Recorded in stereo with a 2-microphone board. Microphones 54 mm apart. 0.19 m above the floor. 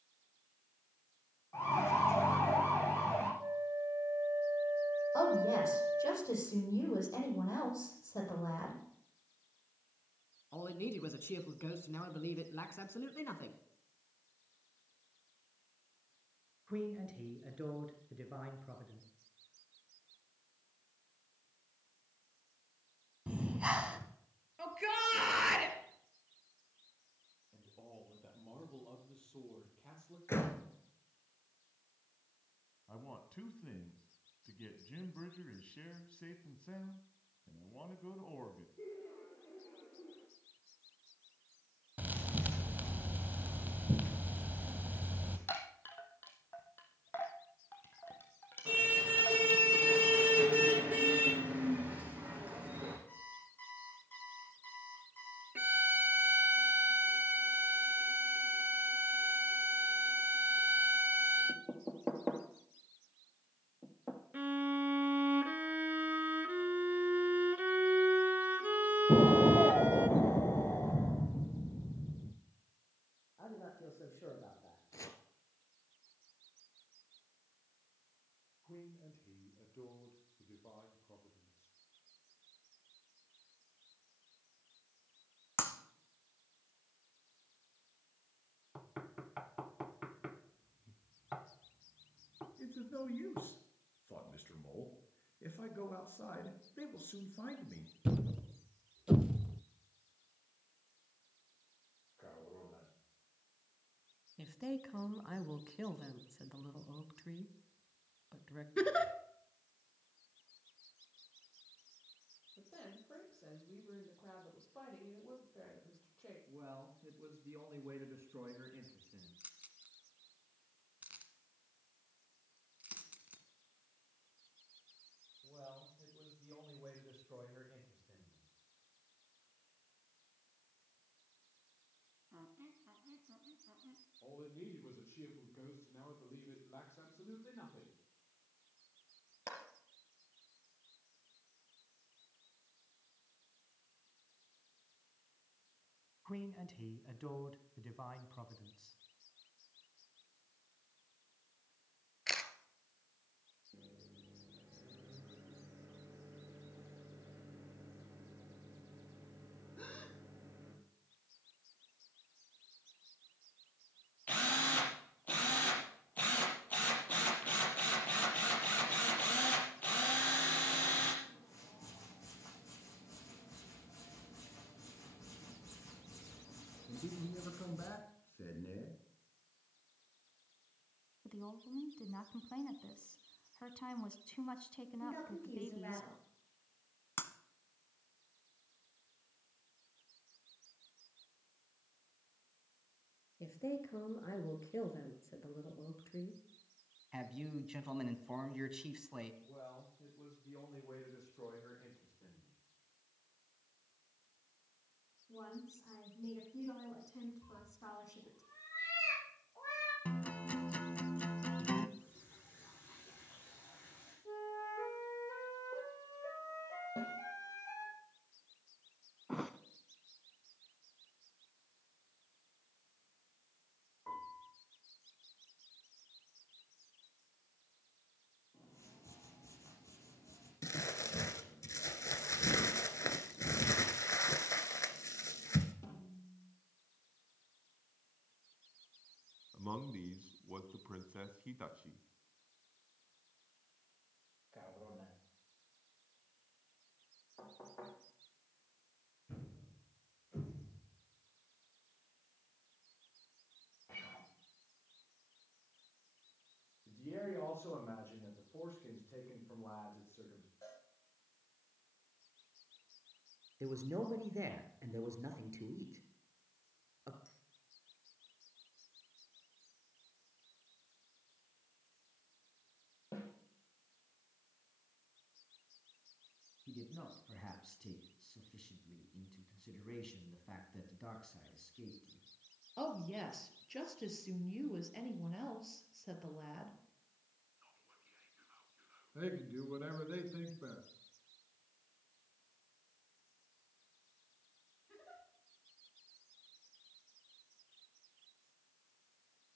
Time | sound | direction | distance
1.5 | a siren | 50° left (ahead or behind) | 10 m
3.4 | a flute | 70° right (ahead or behind) | 0.7 m
5.1 | a woman speaking | 75° left (ahead or behind) | 7 m
10.5 | a man speaking | 45° left (ahead or behind) | 1.7 m
16.7 | a man speaking | 15° right (ahead or behind) | 3 m
23.3 | breathing | 20° right (ahead or behind) | 1.7 m
24.6 | a shout | 10° right (ahead or behind) | 4.5 m
27.5 | a man speaking | 15° left (ahead or behind) | 5 m
30.3 | a door slam | 45° left (ahead or behind) | 2.5 m
32.9 | a man speaking | 20° left (ahead or behind) | 1.3 m
38.8 | laughter | 45° left (ahead or behind) | 4.5 m
42.0 | a thud | 30° right (ahead or behind) | 2.5 m
45.5 | a chime | 40° left (ahead or behind) | 2.5 m
48.6 | a car horn | 30° right (ahead or behind) | 5 m
53.1 | an alarm clock | 35° left (ahead or behind) | 6 m
55.5 | a violin | 40° right (ahead or behind) | 0.7 m
61.5 | knocking | centre (ahead or behind) | 2.5 m
64.3 | a violin | 35° right (ahead or behind) | 0.7 m
69.1 | an explosion | 50° left (ahead or behind) | 1.6 m
73.4 | a man speaking | 50° left (ahead or behind) | 5.5 m
74.9 | chopping | 75° left (ahead or behind) | 1.4 m
78.6 | a man speaking | 50° left (ahead or behind) | 3.5 m
85.6 | breaking glass | 45° left (ahead or behind) | 1.9 m
88.8 | knocking | 15° right (ahead or behind) | 0.9 m
92.6 | a man speaking | 40° left (ahead or behind) | 3 m
98.0 | a thud | 15° right (ahead or behind) | 0.7 m
102.2 | a man speaking | 40° left (ahead or behind) | 7.5 m
104.4 | a woman speaking | 5° right (ahead or behind) | 1.2 m
108.8 | a giggle | 15° left (ahead or behind) | 1.5 m
112.6 | a woman speaking | 25° left (ahead or behind) | 7 m
116.5 | a man speaking | 50° right (ahead or behind) | 2 m
119.4 | keys jangling | 30° right (ahead or behind) | 1.4 m
125.4 | a man speaking | 20° right (ahead or behind) | 6 m
132.3 | a squeak | 45° right (ahead or behind) | 1.8 m
134.2 | a man speaking | 50° left (ahead or behind) | 7 m
139.5 | a clap | 50° left (ahead or behind) | 4 m
146.2 | a man speaking | 5° left (ahead or behind) | 1.4 m
152.3 | a camera shutter | 5° left (ahead or behind) | 1.3 m
153.7 | a microwave | 55° right (ahead or behind) | 3.5 m
159.8 | a gasp | 25° left (ahead or behind) | 2 m
164.3 | a drill | 30° left (ahead or behind) | 6.5 m
171.2 | a whoosh | 75° left (ahead or behind) | 8.5 m
176.9 | a man speaking | 40° left (ahead or behind) | 2 m
181.2 | a woman speaking | 20° left (ahead or behind) | 1.2 m
185.0 | a woman speaking | 40° left (ahead or behind) | 4 m
187.2 | breaking glass | 45° left (ahead or behind) | 0.9 m
193.4 | a woman speaking | 65° left (ahead or behind) | 3 m
197.1 | a man speaking | 10° right (ahead or behind) | 1.5 m
199.4 | a man speaking | 80° left | 8 m
205.3 | a woman speaking | 80° left | 8.5 m
207.4 | a cat meowing | 75° left (ahead or behind) | 7.5 m
210.1 | a guitar | 25° left (ahead or behind) | 0.8 m
212.0 | a running tap | 35° left (ahead or behind) | 9 m
214.2 | a flute | 70° left (ahead or behind) | 4.5 m
217.0 | a snare drum | 75° left (ahead or behind) | 4.5 m
219.3 | a thud | centre (ahead or behind) | 0.6 m
224.1 | a piano | 20° left (ahead or behind) | 5.5 m
228.5 | a whoosh | 65° left (ahead or behind) | 5.5 m
230.6 | crumpling | 65° left (ahead or behind) | 1.3 m
235.8 | a snare drum | 60° left (ahead or behind) | 5.5 m
239.5 | a man speaking | 25° right (ahead or behind) | 1.1 m
244.5 | a man speaking | 25° right (ahead or behind) | 5.5 m
247.4 | knocking | 75° left (ahead or behind) | 6.5 m
249.3 | a thud | 35° left (ahead or behind) | 8 m
253.9 | a guitar | 45° left (ahead or behind) | 9.5 m
256.9 | a man speaking | 45° left (ahead or behind) | 7 m
260.6 | a cowbell | 80° left | 6.5 m
263.6 | a man speaking | 70° right (ahead or behind) | 2.5 m
267.2 | a clink | 60° left (ahead or behind) | 6.5 m
273.1 | a snare drum | 65° left (ahead or behind) | 4.5 m
276.7 | a man speaking | 10° left (ahead or behind) | 1.9 m
282.8 | a woman speaking | centre (ahead or behind) | 3.5 m
287.6 | whispering | 30° right (ahead or behind) | 1.4 m
289.1 | a man speaking | 35° right (ahead or behind) | 1.9 m
294.9 | a giggle | 15° left (ahead or behind) | 10 m